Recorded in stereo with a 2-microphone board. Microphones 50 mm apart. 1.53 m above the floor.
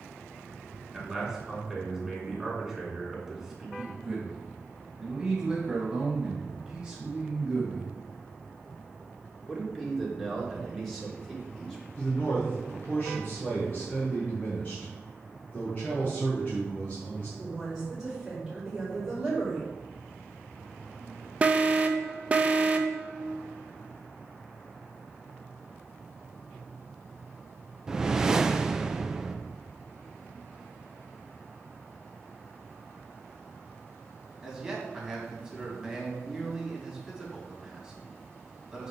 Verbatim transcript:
At last Pompey was made the arbitrator of the dispute. Good. And leave liquor alone and peacefully and good. Would it be that Nell had any sympathy for these? To the north, the portion of slaves steadily diminished, though chattel servitude was on its own. One is the defender, the other the liberator. As yet, I have considered man merely in his physical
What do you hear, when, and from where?
0.9 s a man speaking: 5° right (ahead or behind), 3.5 m
3.8 s a man speaking: 20° right (ahead or behind), 2 m
9.5 s a man speaking: 5° left (ahead or behind), 3 m
12.0 s a man speaking: 25° left (ahead or behind), 1.9 m
17.4 s a woman speaking: 10° right (ahead or behind), 4.5 m
21.4 s an alarm: 25° right (ahead or behind), 0.8 m
27.9 s a whoosh: 10° right (ahead or behind), 0.6 m
34.4 s a man speaking: 5° right (ahead or behind), 3 m